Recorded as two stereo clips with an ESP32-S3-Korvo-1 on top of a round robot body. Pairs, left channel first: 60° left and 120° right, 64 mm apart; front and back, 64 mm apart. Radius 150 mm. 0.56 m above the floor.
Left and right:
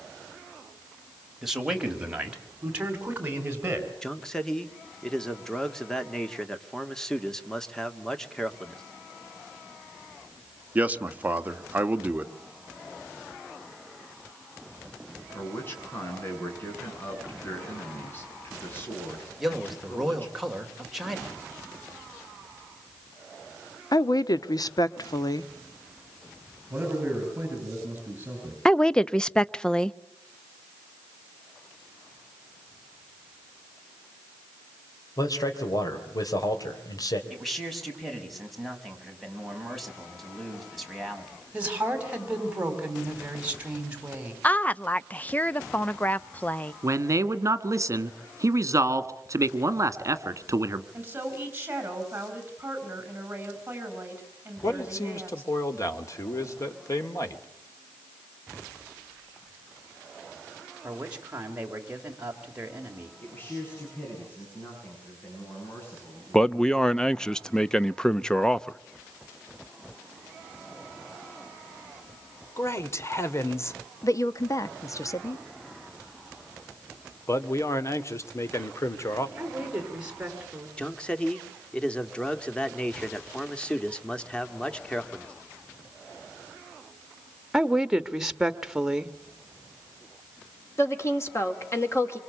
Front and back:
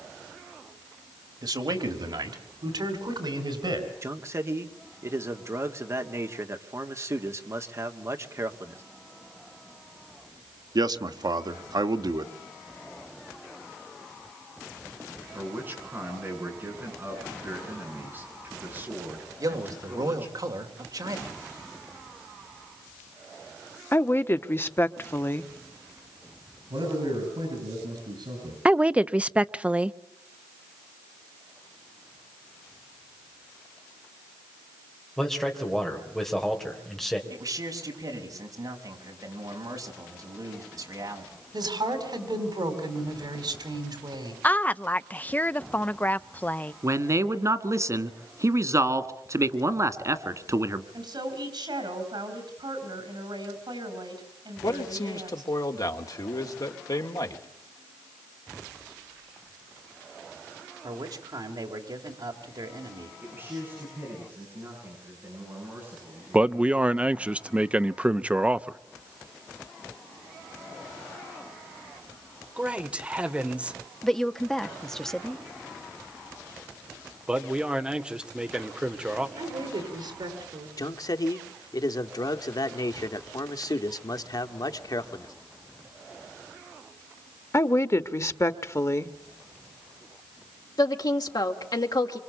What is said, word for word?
This awakened the knight, who turned quickly in his bed. Junk, said he, it is of drugs of that nature that Formosudus must have much carefulness. Yes, my father, I will do it. For which crime they were given up to their enemies, to the sword. Yellow is the royal color of China. I waited respectfully. Whatever they are acquainted with must be something. I waited respectfully. Let's strike the water with the halter and say, it was sheer stupidity, since nothing could have been more merciful than to lose this reality. His heart had been broken in a very strange way. I'd like to hear the phonograph play. When they would not listen, he resolved to make one last effort to win her. And so each shadow found its partner in a ray of firelight. And what it seems to boil down to is that they might. For which crime they were given up to their enemy. It was sheer stupidity, since nothing could have been more merciful. But we aren't anxious to make any premature offer. Great heavens! That you will come back, Mister Sidney. But we aren't anxious to make any premature offer. I waited respectfully. Junk, said he, it is of drugs of that nature that Formosudus must have much carefulness. I waited respectfully. So the king spoke, and the Colchi...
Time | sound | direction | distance
1.4 | a man speaking | 155° left | 3.5 m
4.0 | a man speaking | 140° left | 2 m
10.8 | a man speaking | 175° left | 1.7 m
15.3 | a man speaking | 120° left | 9.5 m
19.4 | a man speaking | 155° left | 3.5 m
23.9 | a woman speaking | 55° left | 1.3 m
26.7 | a man speaking | 175° left | 9 m
28.6 | a woman speaking | 125° left | 0.8 m
35.2 | a man speaking | 85° left | 3.5 m
37.3 | a man speaking | 150° left | 5.5 m
41.5 | a woman speaking | 170° left | 5 m
44.4 | a woman speaking | 30° left | 0.7 m
46.8 | a man speaking | 150° right | 2 m
50.9 | a woman speaking | 175° left | 7 m
54.6 | a man speaking | 20° left | 2.5 m
60.8 | a man speaking | 170° left | 2.5 m
63.2 | a man speaking | 120° left | 9 m
66.3 | a man speaking | 130° left | 0.9 m
72.6 | a man speaking | 110° left | 2 m
74.0 | a woman speaking | 85° left | 1.3 m
77.3 | a man speaking | 105° left | 1.9 m
79.4 | a woman speaking | 165° left | 8 m
80.8 | a man speaking | 15° right | 1.6 m
87.5 | a woman speaking | 40° right | 1.2 m
90.8 | a woman speaking | 15° left | 2.5 m